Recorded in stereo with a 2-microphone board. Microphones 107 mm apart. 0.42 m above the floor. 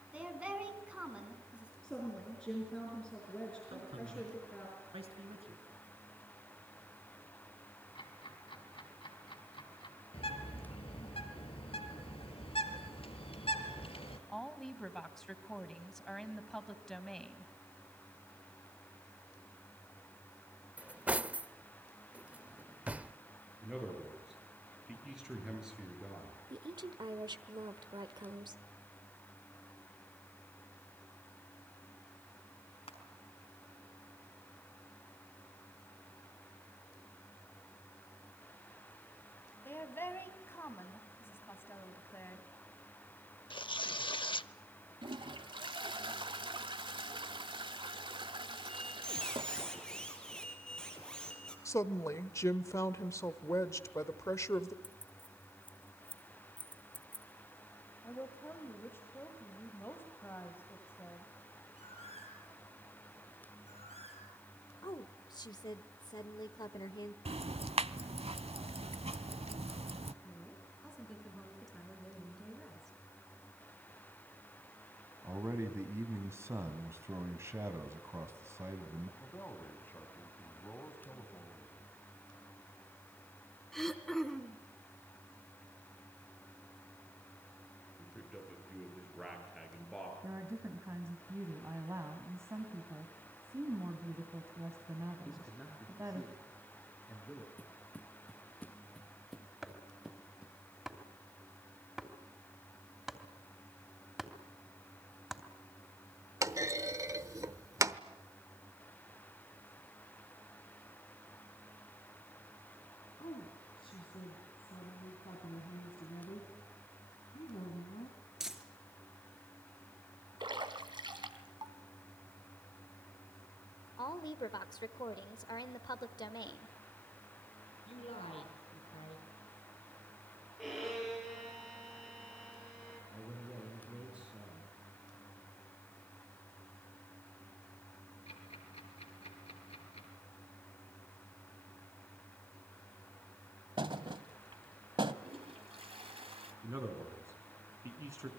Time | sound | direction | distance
0.1 | a woman speaking | 10° right (ahead or behind) | 4.5 m
1.8 | a woman speaking | 10° left (ahead or behind) | 5.5 m
3.7 | a man speaking | 70° right (ahead or behind) | 6 m
8.0 | ticking | 55° left (ahead or behind) | 4.5 m
10.1 | a bird | 65° left (ahead or behind) | 2.5 m
14.3 | a woman speaking | 5° left (ahead or behind) | 2.5 m
20.8 | cutlery clinking | 15° right (ahead or behind) | 0.6 m
23.6 | a man speaking | 5° right (ahead or behind) | 8 m
26.5 | a woman speaking | 45° right (ahead or behind) | 1.3 m
32.9 | crushing | 75° left (ahead or behind) | 5 m
39.6 | a woman speaking | 20° left (ahead or behind) | 2.5 m
43.5 | tearing paper | 50° left (ahead or behind) | 0.6 m
45.0 | a toilet flushing | 55° right (ahead or behind) | 1.0 m
48.6 | a squeak | 10° left (ahead or behind) | 4 m
51.6 | a woman speaking | 30° left (ahead or behind) | 1.3 m
54.8 | keys jangling | 55° left (ahead or behind) | 4 m
58.0 | a woman speaking | 20° left (ahead or behind) | 2.5 m
61.8 | a bird | 80° left | 7.5 m
64.8 | a woman speaking | 40° left (ahead or behind) | 1.2 m
67.2 | ticking | 75° right (ahead or behind) | 0.8 m
70.2 | a woman speaking | centre (ahead or behind) | 5 m
75.2 | a man speaking | 25° right (ahead or behind) | 2.5 m
79.2 | a man speaking | 20° left (ahead or behind) | 3.5 m
83.7 | throat clearing | 5° left (ahead or behind) | 2 m
88.0 | a man speaking | 5° right (ahead or behind) | 7.5 m
90.2 | a woman speaking | 25° right (ahead or behind) | 2.5 m
95.2 | a man speaking | centre (ahead or behind) | 5.5 m
97.6 | footsteps | 15° left (ahead or behind) | 2.5 m
99.6 | chopping | 5° right (ahead or behind) | 3 m
106.4 | a clunk | 30° right (ahead or behind) | 1.0 m
113.2 | a woman speaking | 55° left (ahead or behind) | 4 m
118.4 | crumpling | 5° right (ahead or behind) | 2 m
120.4 | a splash | 50° right (ahead or behind) | 2 m
124.0 | a woman speaking | 40° left (ahead or behind) | 1.4 m
127.9 | a woman speaking | 75° left (ahead or behind) | 7 m
130.6 | a violin | centre (ahead or behind) | 9.5 m
133.1 | a man speaking | 10° right (ahead or behind) | 6 m
138.3 | ticking | 80° left | 4 m
143.8 | a thud | 50° right (ahead or behind) | 1.0 m
145.2 | a toilet flushing | 65° right (ahead or behind) | 2.5 m
146.6 | a man speaking | 25° right (ahead or behind) | 4.5 m